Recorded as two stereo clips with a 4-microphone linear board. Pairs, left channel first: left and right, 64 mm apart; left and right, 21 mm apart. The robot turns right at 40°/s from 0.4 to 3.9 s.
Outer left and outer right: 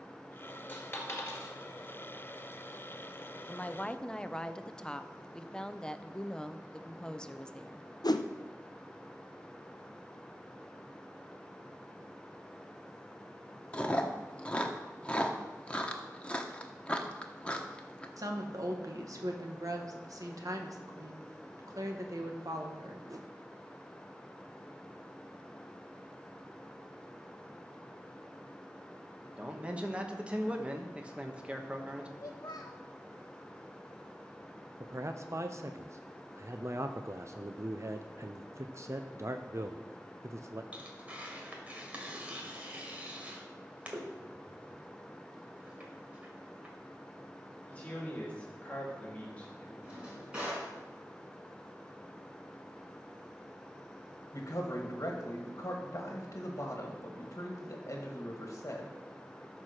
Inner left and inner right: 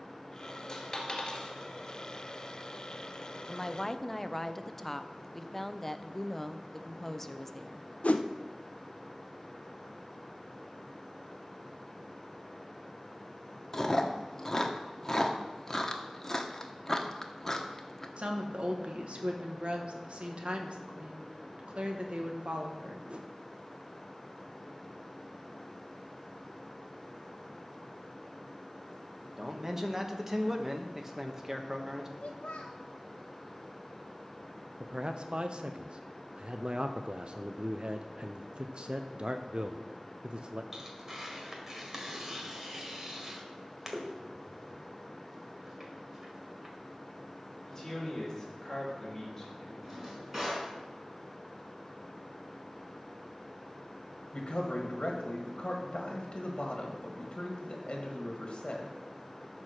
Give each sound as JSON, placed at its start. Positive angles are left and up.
{"t": 0.7, "sound": "a dropped coin", "side_deg": 30, "distance_m": 2.0}
{"t": 3.5, "sound": "a woman speaking", "side_deg": 30, "distance_m": 0.5}
{"t": 8.0, "sound": "a whoosh", "side_deg": 90, "distance_m": 0.5}
{"t": 13.7, "sound": "chewing", "side_deg": 20, "distance_m": 0.9}
{"t": 18.2, "sound": "a woman speaking", "side_deg": -55, "distance_m": 1.5}
{"t": 23.1, "sound": "a whoosh", "side_deg": -60, "distance_m": 0.7}
{"t": 29.4, "sound": "a man speaking", "side_deg": -15, "distance_m": 1.2}
{"t": 32.2, "sound": "a child speaking", "side_deg": 70, "distance_m": 1.1}
{"t": 34.8, "sound": "a man speaking", "side_deg": -45, "distance_m": 0.5}
{"t": 40.7, "sound": "tearing paper", "side_deg": -20, "distance_m": 1.8}
{"t": 47.7, "sound": "a man speaking", "side_deg": 20, "distance_m": 2.5}
{"t": 49.8, "sound": "a drawer", "side_deg": -15, "distance_m": 4.5}
{"t": 54.3, "sound": "a man speaking", "side_deg": 50, "distance_m": 1.6}